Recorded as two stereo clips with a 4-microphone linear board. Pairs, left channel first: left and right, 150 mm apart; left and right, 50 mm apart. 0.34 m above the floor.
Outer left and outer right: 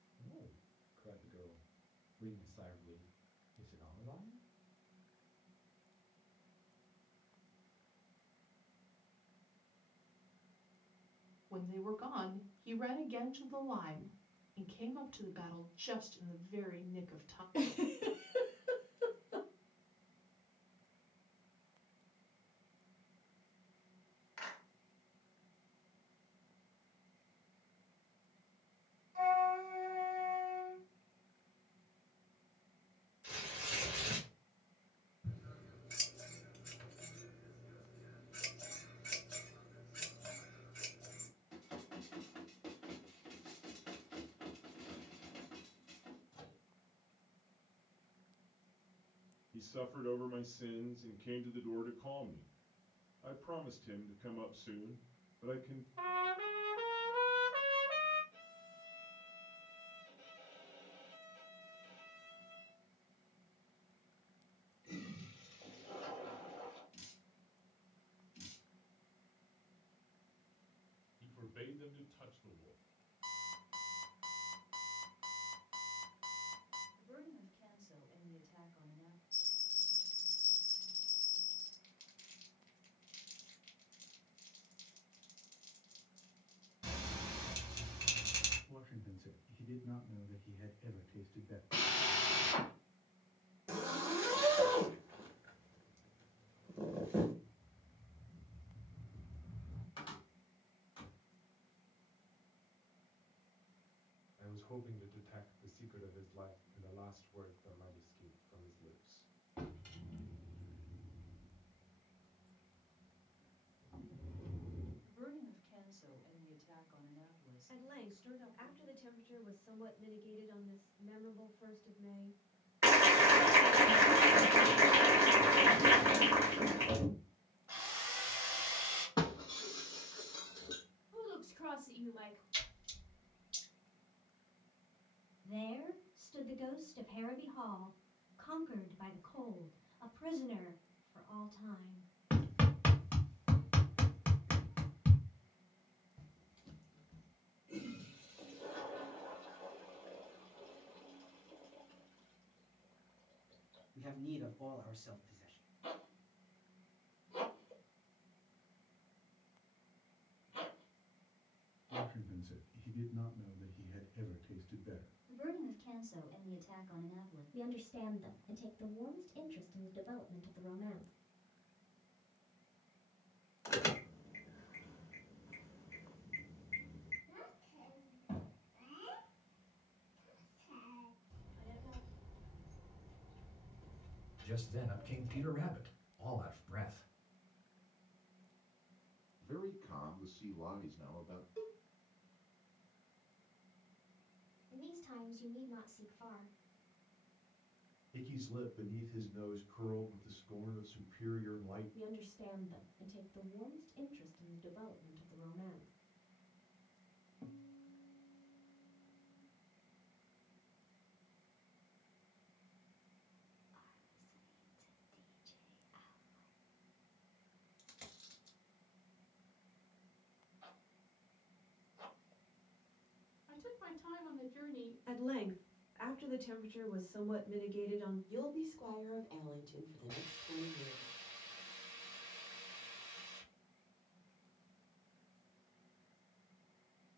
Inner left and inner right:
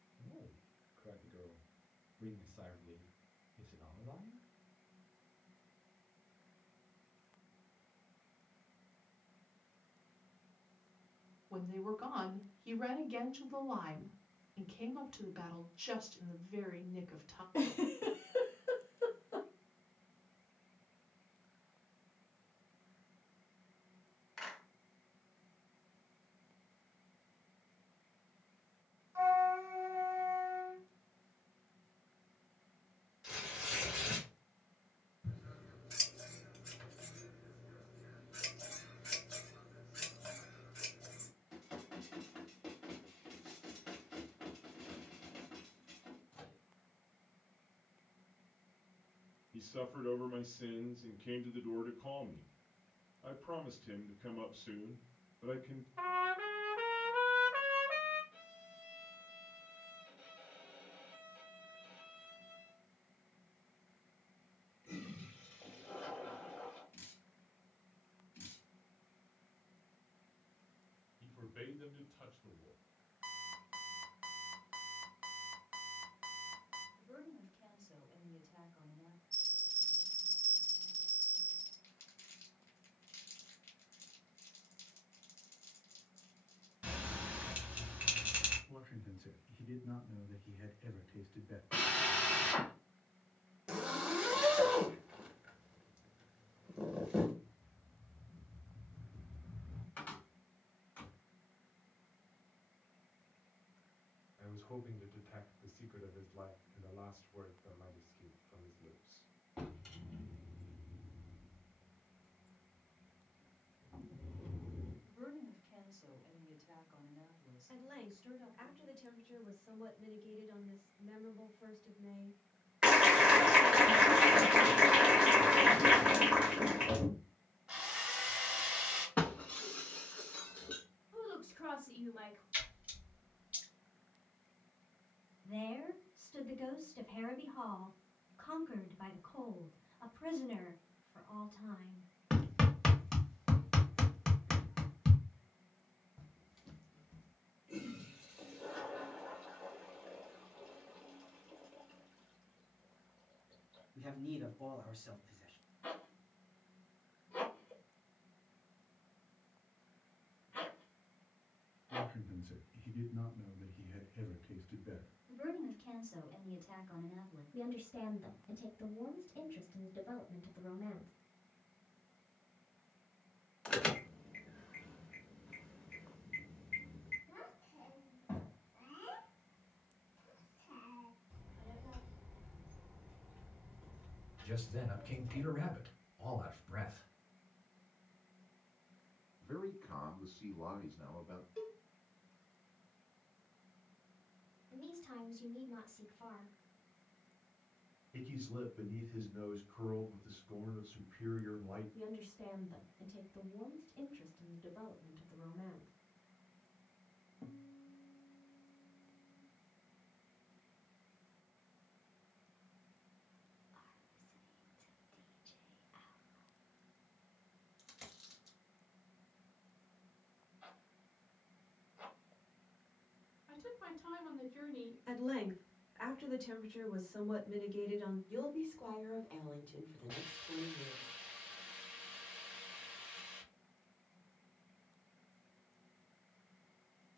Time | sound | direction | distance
0.2 | a man speaking | 20° right (ahead or behind) | 1.2 m
11.5 | a woman speaking | 10° right (ahead or behind) | 1.0 m
17.5 | a giggle | 80° left | 1.1 m
24.4 | a clap | 10° left (ahead or behind) | 1.8 m
29.1 | a flute | 85° right | 0.6 m
33.2 | tearing paper | 10° right (ahead or behind) | 1.3 m
35.2 | scissors | 10° left (ahead or behind) | 2.0 m
41.5 | dishes clattering | centre (ahead or behind) | 0.9 m
46.3 | a microwave | 30° left (ahead or behind) | 1.1 m
49.5 | a man speaking | 15° right (ahead or behind) | 1.4 m
56.0 | a trumpet | 35° right (ahead or behind) | 0.7 m
58.3 | a violin | 20° right (ahead or behind) | 1.5 m
64.8 | a toilet flushing | 35° left (ahead or behind) | 1.7 m
66.9 | dripping | 50° left (ahead or behind) | 0.9 m
71.2 | a man speaking | 5° right (ahead or behind) | 1.0 m
73.2 | an alarm clock | 35° right (ahead or behind) | 0.5 m
77.0 | a woman speaking | 10° right (ahead or behind) | 1.6 m
79.3 | a bell | 15° left (ahead or behind) | 1.0 m
81.8 | crumpling | 80° left | 1.0 m
86.8 | a bell | 30° right (ahead or behind) | 0.9 m
88.7 | a man speaking | 20° left (ahead or behind) | 1.5 m
91.7 | a drill | 30° left (ahead or behind) | 1.7 m
93.7 | a zipper | 15° right (ahead or behind) | 0.7 m
97.4 | a rattle | 20° left (ahead or behind) | 0.6 m
100.0 | a cupboard door | 35° left (ahead or behind) | 0.9 m
104.4 | a man speaking | 35° left (ahead or behind) | 1.5 m
109.6 | a drawer | 10° left (ahead or behind) | 1.3 m
115.0 | a woman speaking | 5° right (ahead or behind) | 1.3 m
117.7 | a woman speaking | 10° left (ahead or behind) | 0.9 m
122.8 | a clap | 20° right (ahead or behind) | 1.0 m
127.7 | a drill | 15° right (ahead or behind) | 1.0 m
129.2 | breaking glass | 30° left (ahead or behind) | 0.7 m
131.1 | a woman speaking | 35° left (ahead or behind) | 1.7 m
132.5 | a splash | 35° right (ahead or behind) | 0.7 m
135.4 | a woman speaking | 35° left (ahead or behind) | 1.1 m
142.3 | hammering | 10° left (ahead or behind) | 0.7 m
146.2 | footsteps | 40° right (ahead or behind) | 0.9 m
147.7 | a toilet flushing | 15° right (ahead or behind) | 1.0 m
153.9 | a man speaking | 5° right (ahead or behind) | 1.7 m
155.8 | a zipper | 45° left (ahead or behind) | 1.2 m
161.9 | a man speaking | 45° left (ahead or behind) | 1.4 m
165.3 | a woman speaking | 30° left (ahead or behind) | 1.7 m
167.5 | a woman speaking | 55° left (ahead or behind) | 1.8 m
173.7 | an alarm | 20° left (ahead or behind) | 0.5 m
177.3 | a child speaking | 55° left (ahead or behind) | 1.4 m
181.3 | a child speaking | 25° right (ahead or behind) | 1.1 m
184.4 | a man speaking | 10° left (ahead or behind) | 1.9 m
189.4 | a man speaking | 35° left (ahead or behind) | 1.2 m
191.6 | a cowbell | 15° left (ahead or behind) | 0.5 m
194.7 | a woman speaking | 10° left (ahead or behind) | 1.9 m
198.1 | a man speaking | 25° right (ahead or behind) | 1.2 m
201.9 | a woman speaking | 45° left (ahead or behind) | 1.7 m
207.4 | a guitar | 5° left (ahead or behind) | 0.5 m
213.7 | whispering | 25° left (ahead or behind) | 1.1 m
217.8 | a dropped coin | 5° right (ahead or behind) | 1.0 m
220.6 | a zipper | 25° right (ahead or behind) | 0.6 m
223.5 | a woman speaking | 15° left (ahead or behind) | 1.3 m
225.1 | a woman speaking | 10° left (ahead or behind) | 1.0 m
228.3 | a woman speaking | 35° left (ahead or behind) | 1.2 m
230.1 | a hiss | 20° right (ahead or behind) | 1.1 m